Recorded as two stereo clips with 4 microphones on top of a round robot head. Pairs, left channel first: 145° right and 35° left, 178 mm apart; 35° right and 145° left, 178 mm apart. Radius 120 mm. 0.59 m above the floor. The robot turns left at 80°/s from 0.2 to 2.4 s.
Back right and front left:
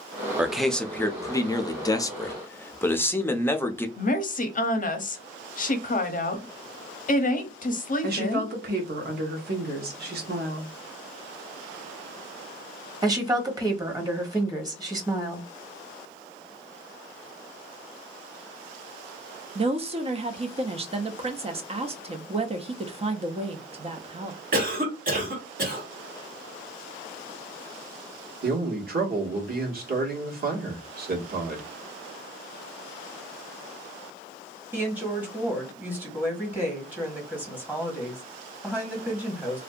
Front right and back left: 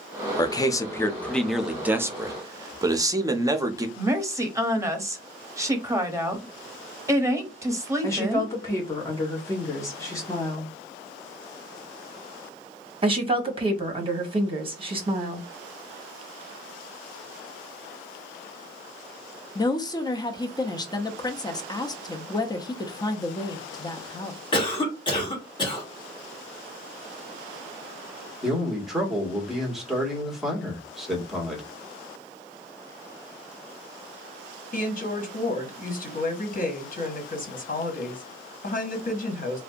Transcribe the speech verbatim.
Our case appeared pretty nearly desperate, but a seaman never gave... Mercy on us, she cried out. It ain't to sleep in. As she felt the paper under her fingers, she smiled. As she felt the paper under her fingers, she smiled. No sooner had he finished than the princess asked him whether he could find the way to that house. The only trouble will be in starting the fire, said Pod. He and George Ward used to go every day during the Christmas holidays behind the pigeon house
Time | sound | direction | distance
0.4 | a man speaking | 35° right | 0.6 m
4.0 | a woman speaking | 150° right | 0.9 m
8.0 | a woman speaking | 35° left | 1.2 m
13.0 | a woman speaking | 95° left | 1.0 m
19.6 | a woman speaking | 15° left | 0.7 m
24.5 | a cough | 20° left | 1.8 m
28.4 | a man speaking | 55° left | 1.2 m
34.7 | a woman speaking | 40° right | 1.5 m